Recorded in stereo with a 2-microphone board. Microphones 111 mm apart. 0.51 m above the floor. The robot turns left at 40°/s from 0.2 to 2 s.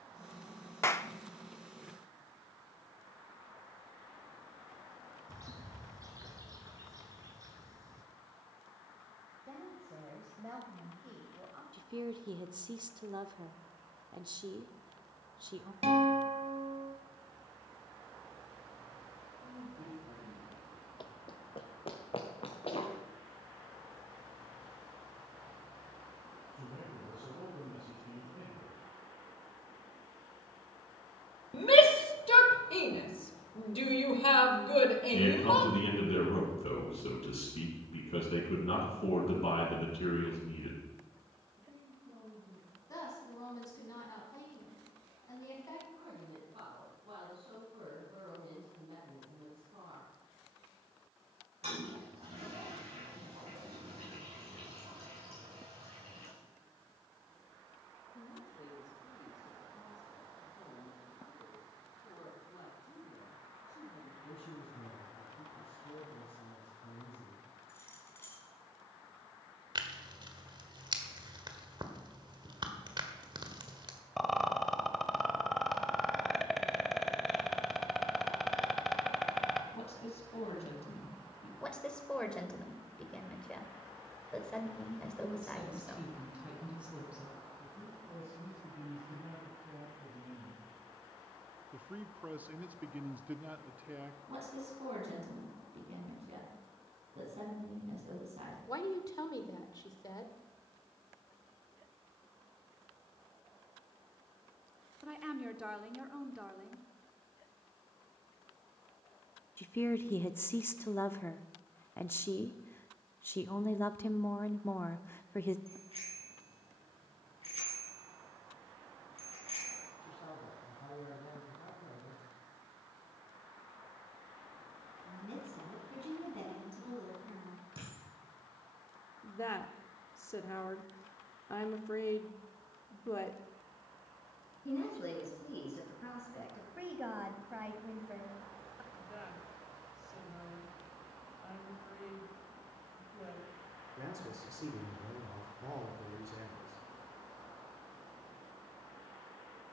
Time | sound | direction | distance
0.8 | a clap | 25° left (ahead or behind) | 0.5 m
5.3 | a bird | 30° right (ahead or behind) | 1.9 m
9.5 | a woman speaking | 25° right (ahead or behind) | 2 m
11.7 | a woman speaking | 45° right (ahead or behind) | 0.9 m
15.8 | a guitar | 75° right (ahead or behind) | 2.5 m
19.4 | a man speaking | 75° right (ahead or behind) | 8 m
21.0 | running footsteps | 45° left (ahead or behind) | 1.0 m
26.5 | a man speaking | 45° right (ahead or behind) | 5.5 m
31.5 | a shout | 60° left (ahead or behind) | 1.9 m
35.1 | a man speaking | 70° left (ahead or behind) | 5 m
41.6 | a woman speaking | 75° right (ahead or behind) | 5 m
42.9 | a woman speaking | 35° left (ahead or behind) | 4.5 m
46.0 | a woman speaking | 55° right (ahead or behind) | 6 m
51.6 | a toilet flushing | 70° right (ahead or behind) | 9.5 m
58.1 | a woman speaking | 30° left (ahead or behind) | 6 m
64.2 | a man speaking | 70° left (ahead or behind) | 3 m
67.7 | keys jangling | 25° left (ahead or behind) | 2.5 m
69.8 | tearing paper | 45° right (ahead or behind) | 1.7 m
74.2 | a rattle | centre (ahead or behind) | 1.2 m
79.7 | a woman speaking | 75° left (ahead or behind) | 4.5 m
81.6 | a woman speaking | 10° left (ahead or behind) | 2.5 m
85.2 | a woman speaking | 10° right (ahead or behind) | 5 m
87.6 | a man speaking | 25° right (ahead or behind) | 3 m
91.7 | a man speaking | 15° right (ahead or behind) | 0.7 m
94.3 | a woman speaking | 75° right (ahead or behind) | 6 m
98.7 | a woman speaking | 35° left (ahead or behind) | 1.7 m
105.0 | a woman speaking | 10° right (ahead or behind) | 1.4 m
109.6 | a woman speaking | 20° left (ahead or behind) | 0.7 m
115.7 | a bicycle bell | 65° right (ahead or behind) | 5 m
120.0 | a man speaking | 65° left (ahead or behind) | 4.5 m
125.0 | a woman speaking | 65° right (ahead or behind) | 5 m
127.8 | a dropped coin | 55° right (ahead or behind) | 7 m
129.2 | a woman speaking | 25° left (ahead or behind) | 0.9 m
134.7 | a woman speaking | 25° left (ahead or behind) | 6 m
136.8 | a woman speaking | 20° right (ahead or behind) | 2.5 m
138.9 | a woman speaking | 5° right (ahead or behind) | 3.5 m
144.0 | a man speaking | 30° right (ahead or behind) | 1.8 m